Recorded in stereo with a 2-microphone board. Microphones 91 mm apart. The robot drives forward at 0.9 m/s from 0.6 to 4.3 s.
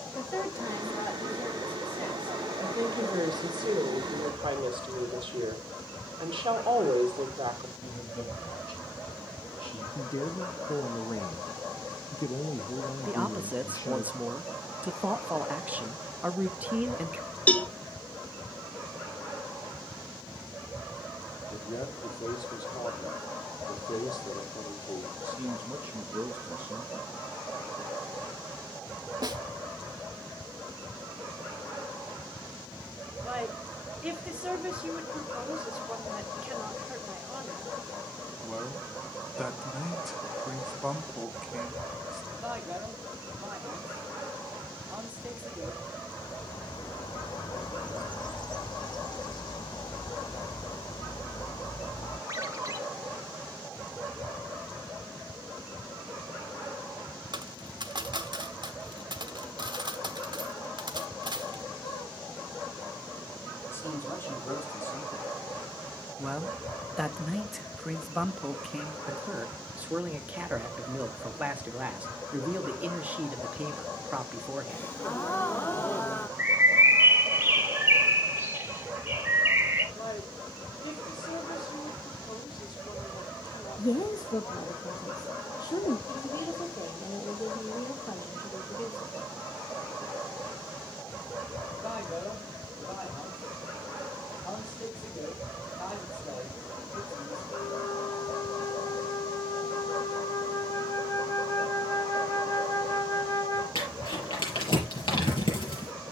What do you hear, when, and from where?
0.1 s a woman speaking: 30° left (ahead or behind), 2.5 m; by 2.5 s 20° left (ahead or behind), 4 m
2.6 s a woman speaking: 40° right (ahead or behind), 3 m; by 7.7 s 65° right (ahead or behind), 2.5 m
7.8 s a man speaking: 80° left, 5 m
9.9 s a man speaking: 40° left (ahead or behind), 0.6 m
13.1 s a man speaking: 15° right (ahead or behind), 0.8 m
17.5 s a cowbell: 15° left (ahead or behind), 0.5 m
21.5 s a man speaking: 45° left (ahead or behind), 2 m
25.1 s a man speaking: 20° right (ahead or behind), 1.1 m
29.2 s a snare drum: 45° right (ahead or behind), 1.5 m
33.2 s a woman speaking: 10° right (ahead or behind), 2 m
38.4 s a man speaking: centre (ahead or behind), 1.6 m
42.3 s a man speaking: 15° right (ahead or behind), 2.5 m
46.2 s a bird: 55° left (ahead or behind), 0.8 m
52.3 s a ringtone: 40° right (ahead or behind), 1.1 m
57.3 s a dropped coin: 55° right (ahead or behind), 1.2 m
61.8 s a squeak: 70° left (ahead or behind), 3.5 m
63.7 s a man speaking: 25° left (ahead or behind), 3.5 m
66.2 s a man speaking: centre (ahead or behind), 1.1 m
69.1 s a man speaking: 15° right (ahead or behind), 1.6 m
74.7 s a gasp: 25° left (ahead or behind), 0.7 m
76.4 s a bird: 25° right (ahead or behind), 1.3 m
80.0 s a woman speaking: 60° left (ahead or behind), 5.5 m
83.8 s a woman speaking: 45° left (ahead or behind), 0.8 m
86.1 s a woman speaking: 35° left (ahead or behind), 2.5 m
91.7 s a man speaking: 10° left (ahead or behind), 4.5 m
97.5 s a flute: 30° left (ahead or behind), 2.5 m
103.8 s crumpling: 65° left (ahead or behind), 4.5 m